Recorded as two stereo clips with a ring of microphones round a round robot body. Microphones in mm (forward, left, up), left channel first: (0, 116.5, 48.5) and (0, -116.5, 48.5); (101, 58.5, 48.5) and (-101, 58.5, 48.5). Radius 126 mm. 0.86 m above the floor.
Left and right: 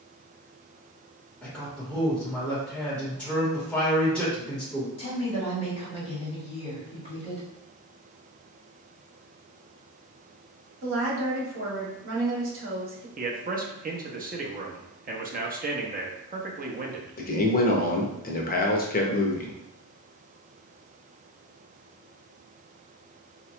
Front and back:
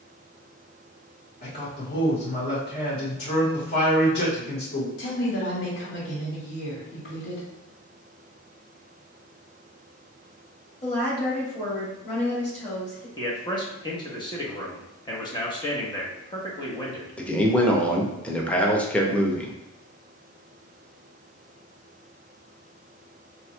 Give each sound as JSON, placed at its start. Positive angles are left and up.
{"t": 1.4, "sound": "a man speaking", "azimuth_deg": 5, "distance_m": 1.4}
{"t": 5.0, "sound": "a woman speaking", "azimuth_deg": 25, "distance_m": 1.9}
{"t": 10.8, "sound": "a woman speaking", "azimuth_deg": -60, "distance_m": 1.6}
{"t": 13.2, "sound": "a man speaking", "azimuth_deg": -60, "distance_m": 0.8}
{"t": 17.2, "sound": "a man speaking", "azimuth_deg": 80, "distance_m": 0.7}